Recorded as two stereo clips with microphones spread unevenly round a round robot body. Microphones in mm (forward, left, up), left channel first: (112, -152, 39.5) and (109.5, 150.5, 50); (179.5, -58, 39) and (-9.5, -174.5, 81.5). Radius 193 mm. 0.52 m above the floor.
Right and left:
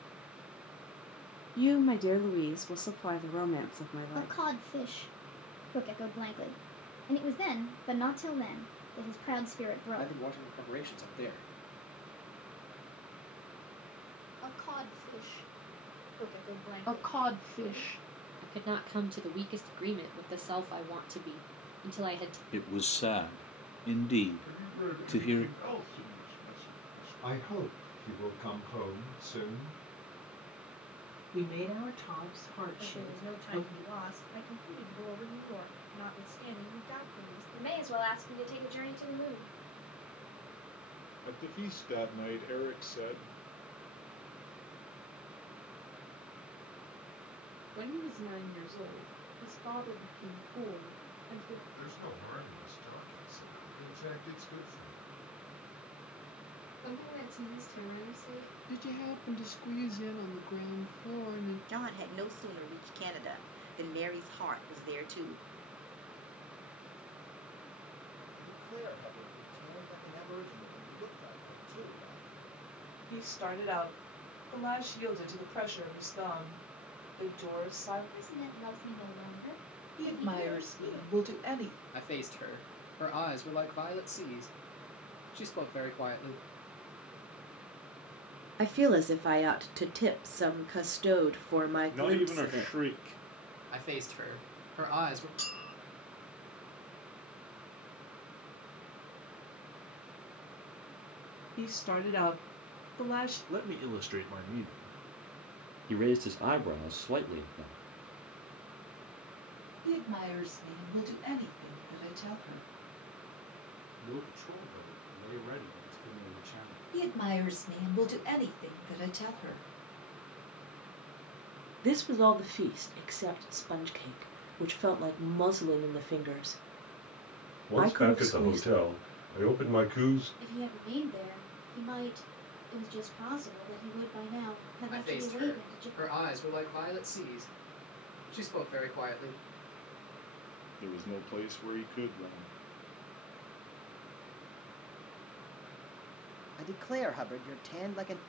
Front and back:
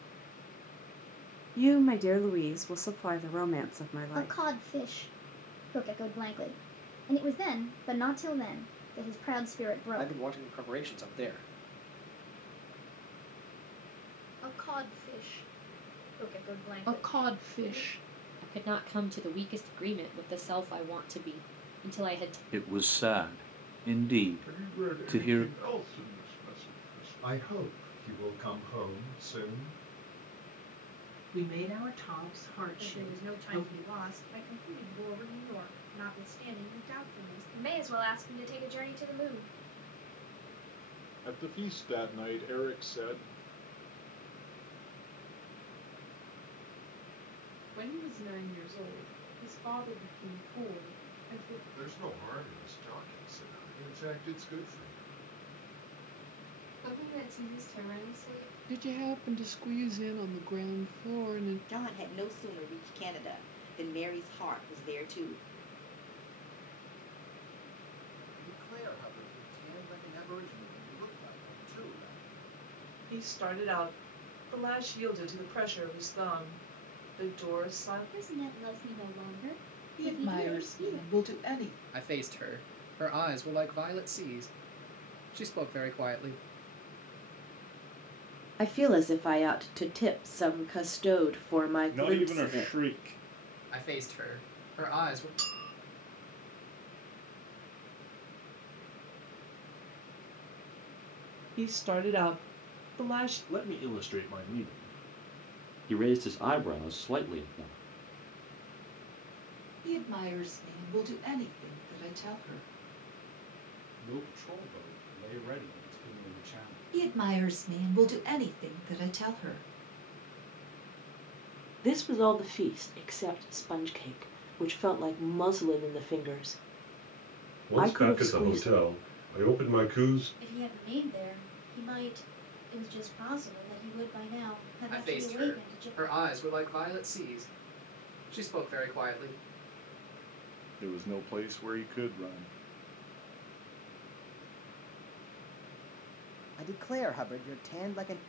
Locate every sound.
1.6 s a woman speaking: 25° right, 0.8 m
4.2 s a woman speaking: 25° right, 1.0 m
9.9 s a man speaking: 45° right, 1.7 m
14.4 s a woman speaking: 10° right, 2.5 m
16.9 s a woman speaking: 170° right, 1.0 m
18.4 s a woman speaking: 150° left, 0.8 m
22.5 s a man speaking: 50° right, 0.8 m
24.4 s a man speaking: 170° right, 3.5 m
27.2 s a man speaking: 175° right, 3 m
31.3 s a woman speaking: straight behind, 4 m
32.8 s a woman speaking: 175° right, 2 m
37.5 s a woman speaking: 160° right, 3 m
41.2 s a man speaking: 30° right, 1.4 m
47.8 s a woman speaking: 170° left, 2.5 m
51.8 s a man speaking: 145° right, 3 m
56.8 s a woman speaking: 160° right, 4 m
58.7 s a woman speaking: 105° right, 0.7 m
61.7 s a woman speaking: 55° left, 1.0 m
68.3 s a man speaking: straight behind, 4 m
73.1 s a woman speaking: 175° right, 3.5 m
78.1 s a woman speaking: 110° right, 1.4 m
80.0 s a woman speaking: 5° left, 2.5 m
81.9 s a man speaking: 130° right, 1.0 m
88.6 s a woman speaking: 100° left, 0.8 m
91.9 s a man speaking: straight behind, 1.1 m
93.7 s a man speaking: 25° left, 1.9 m
95.4 s a clink: 165° right, 3.5 m
101.6 s a woman speaking: 95° right, 1.3 m
103.5 s a man speaking: 45° left, 0.9 m
105.9 s a man speaking: 100° left, 1.0 m
109.8 s a woman speaking: 170° right, 3.5 m
114.0 s a man speaking: 160° left, 1.5 m
116.9 s a woman speaking: 160° right, 1.9 m
121.8 s a woman speaking: 95° left, 1.0 m
127.7 s a man speaking: 170° right, 3 m
130.4 s a woman speaking: 165° left, 1.9 m
134.9 s a man speaking: 155° right, 4 m
140.8 s a man speaking: 55° right, 1.0 m
146.6 s a man speaking: 5° right, 0.7 m